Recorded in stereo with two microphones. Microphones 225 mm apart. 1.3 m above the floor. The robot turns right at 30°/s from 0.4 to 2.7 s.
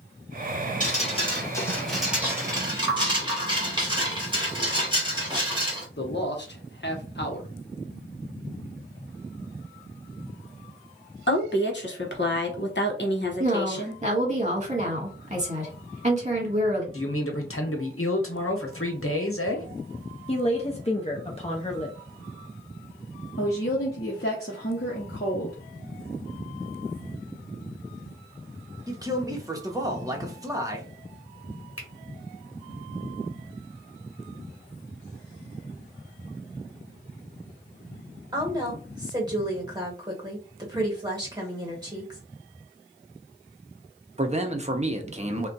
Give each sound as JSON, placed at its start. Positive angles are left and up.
{"t": 0.8, "sound": "dripping", "azimuth_deg": 145, "distance_m": 1.2}
{"t": 6.0, "sound": "a man speaking", "side_deg": 50, "distance_m": 0.9}
{"t": 11.3, "sound": "a woman speaking", "side_deg": 55, "distance_m": 0.9}
{"t": 13.4, "sound": "a woman speaking", "side_deg": -30, "distance_m": 1.4}
{"t": 16.9, "sound": "a man speaking", "side_deg": 75, "distance_m": 1.0}
{"t": 20.3, "sound": "a woman speaking", "side_deg": 30, "distance_m": 0.6}
{"t": 23.4, "sound": "a woman speaking", "side_deg": 50, "distance_m": 0.9}
{"t": 28.9, "sound": "a man speaking", "side_deg": -15, "distance_m": 0.9}
{"t": 31.8, "sound": "a finger snap", "side_deg": 80, "distance_m": 1.0}
{"t": 38.3, "sound": "a woman speaking", "side_deg": -20, "distance_m": 1.4}
{"t": 44.2, "sound": "a man speaking", "side_deg": -30, "distance_m": 0.6}